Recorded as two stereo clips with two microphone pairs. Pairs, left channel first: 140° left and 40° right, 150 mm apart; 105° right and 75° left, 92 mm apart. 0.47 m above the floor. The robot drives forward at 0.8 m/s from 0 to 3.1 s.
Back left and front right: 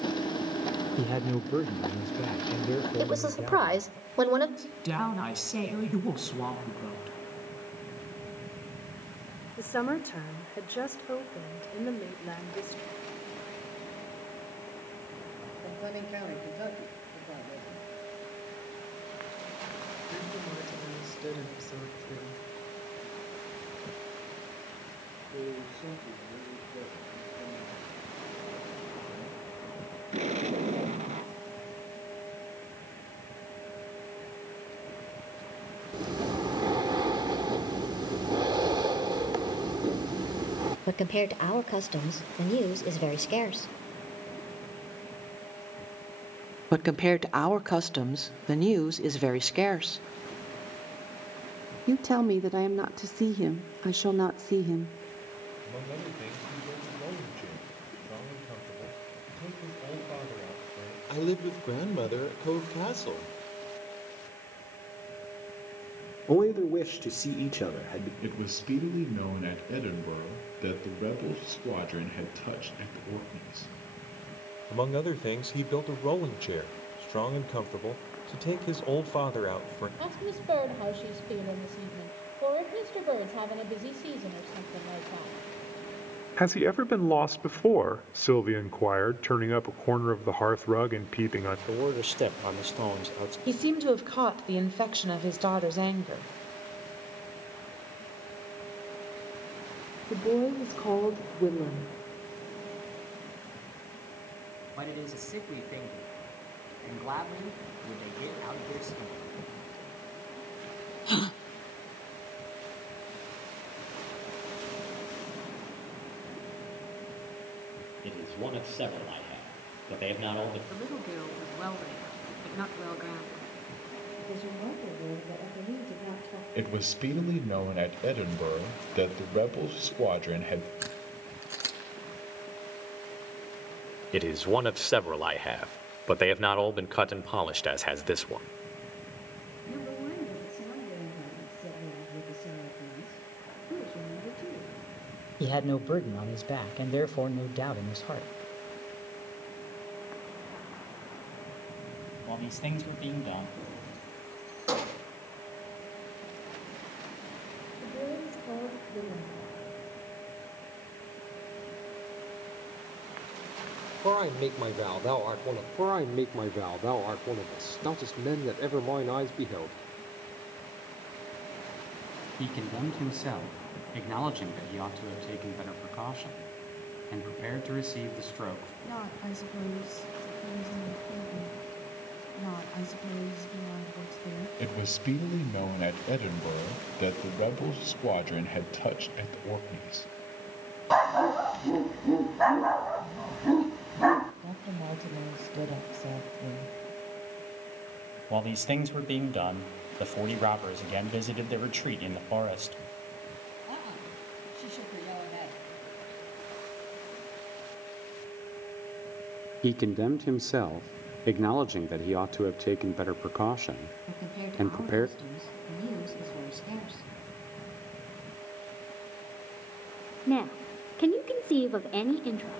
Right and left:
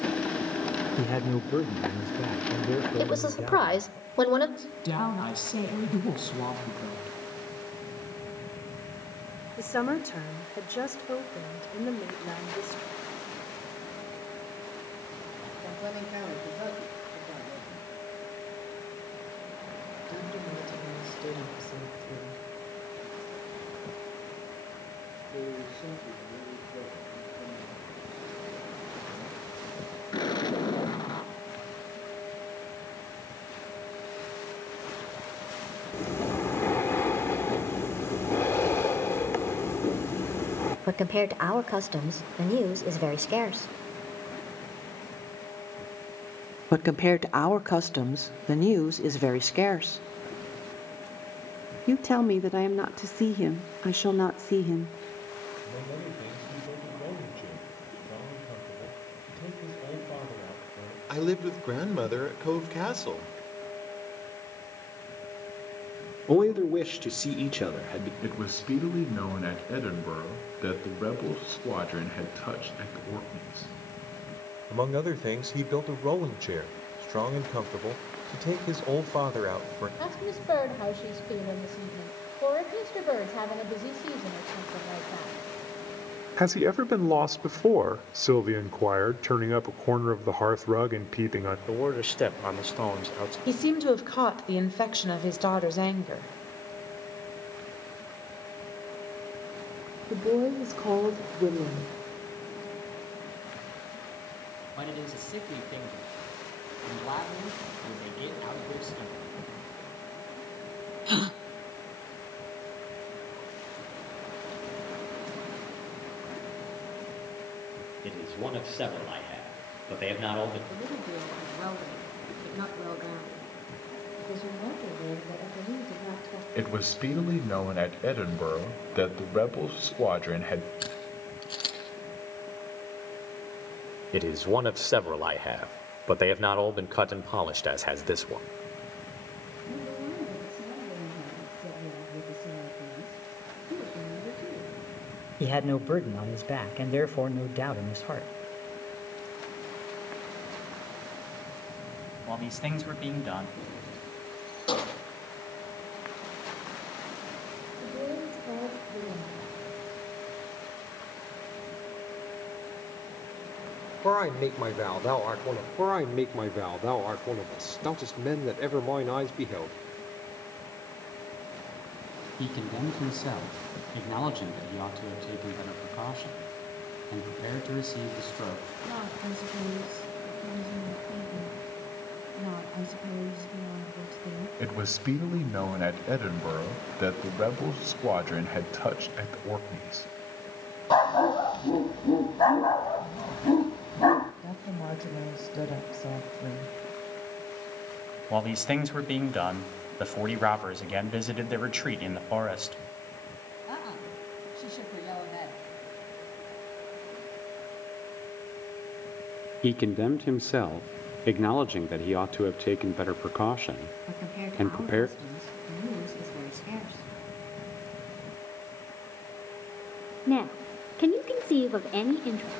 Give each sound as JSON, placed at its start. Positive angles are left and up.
{"t": 1.0, "sound": "a man speaking", "azimuth_deg": -70, "distance_m": 1.3}
{"t": 3.0, "sound": "a woman speaking", "azimuth_deg": -95, "distance_m": 2.0}
{"t": 4.6, "sound": "a woman speaking", "azimuth_deg": -125, "distance_m": 4.5}
{"t": 9.6, "sound": "a woman speaking", "azimuth_deg": -150, "distance_m": 1.6}
{"t": 15.6, "sound": "a man speaking", "azimuth_deg": 30, "distance_m": 9.0}
{"t": 20.1, "sound": "a woman speaking", "azimuth_deg": -125, "distance_m": 6.5}
{"t": 25.3, "sound": "a man speaking", "azimuth_deg": -80, "distance_m": 8.5}
{"t": 30.1, "sound": "an explosion", "azimuth_deg": -70, "distance_m": 1.5}
{"t": 35.9, "sound": "breathing", "azimuth_deg": -70, "distance_m": 1.1}
{"t": 40.9, "sound": "a woman speaking", "azimuth_deg": 135, "distance_m": 1.4}
{"t": 46.7, "sound": "a woman speaking", "azimuth_deg": -120, "distance_m": 0.7}
{"t": 51.9, "sound": "a woman speaking", "azimuth_deg": -75, "distance_m": 0.8}
{"t": 55.6, "sound": "a man speaking", "azimuth_deg": -120, "distance_m": 9.0}
{"t": 61.1, "sound": "a man speaking", "azimuth_deg": 155, "distance_m": 1.8}
{"t": 66.3, "sound": "a man speaking", "azimuth_deg": 180, "distance_m": 1.3}
{"t": 68.2, "sound": "a man speaking", "azimuth_deg": -35, "distance_m": 4.5}
{"t": 74.7, "sound": "a man speaking", "azimuth_deg": 95, "distance_m": 1.4}
{"t": 80.0, "sound": "a woman speaking", "azimuth_deg": -75, "distance_m": 2.0}
{"t": 86.4, "sound": "a man speaking", "azimuth_deg": 75, "distance_m": 0.9}
{"t": 91.7, "sound": "a man speaking", "azimuth_deg": -30, "distance_m": 1.2}
{"t": 93.5, "sound": "a woman speaking", "azimuth_deg": -85, "distance_m": 1.6}
{"t": 100.1, "sound": "a woman speaking", "azimuth_deg": 75, "distance_m": 1.5}
{"t": 104.8, "sound": "a man speaking", "azimuth_deg": -105, "distance_m": 4.5}
{"t": 111.1, "sound": "a gasp", "azimuth_deg": 85, "distance_m": 0.8}
{"t": 118.0, "sound": "a man speaking", "azimuth_deg": 0, "distance_m": 8.5}
{"t": 120.7, "sound": "a woman speaking", "azimuth_deg": 50, "distance_m": 4.5}
{"t": 124.3, "sound": "a woman speaking", "azimuth_deg": -80, "distance_m": 7.5}
{"t": 126.5, "sound": "a man speaking", "azimuth_deg": -40, "distance_m": 2.5}
{"t": 130.8, "sound": "a camera shutter", "azimuth_deg": -110, "distance_m": 5.5}
{"t": 134.1, "sound": "a man speaking", "azimuth_deg": 45, "distance_m": 1.2}
{"t": 139.7, "sound": "a woman speaking", "azimuth_deg": 50, "distance_m": 6.0}
{"t": 145.4, "sound": "a man speaking", "azimuth_deg": -165, "distance_m": 1.7}
{"t": 152.3, "sound": "a man speaking", "azimuth_deg": 170, "distance_m": 2.5}
{"t": 153.6, "sound": "keys jangling", "azimuth_deg": -110, "distance_m": 10.0}
{"t": 157.8, "sound": "a woman speaking", "azimuth_deg": 50, "distance_m": 7.0}
{"t": 164.0, "sound": "a man speaking", "azimuth_deg": -65, "distance_m": 2.0}
{"t": 165.8, "sound": "a man speaking", "azimuth_deg": -5, "distance_m": 0.9}
{"t": 172.4, "sound": "a man speaking", "azimuth_deg": -120, "distance_m": 4.5}
{"t": 178.8, "sound": "a woman speaking", "azimuth_deg": 75, "distance_m": 4.0}
{"t": 184.6, "sound": "a man speaking", "azimuth_deg": 130, "distance_m": 2.5}
{"t": 190.9, "sound": "a dog barking", "azimuth_deg": -130, "distance_m": 1.1}
{"t": 194.4, "sound": "a woman speaking", "azimuth_deg": -75, "distance_m": 2.0}
{"t": 198.3, "sound": "a man speaking", "azimuth_deg": -5, "distance_m": 2.0}
{"t": 203.7, "sound": "a woman speaking", "azimuth_deg": -75, "distance_m": 4.5}
{"t": 209.6, "sound": "a man speaking", "azimuth_deg": -65, "distance_m": 0.8}
{"t": 214.1, "sound": "a woman speaking", "azimuth_deg": 15, "distance_m": 4.5}
{"t": 220.3, "sound": "a woman speaking", "azimuth_deg": -150, "distance_m": 1.3}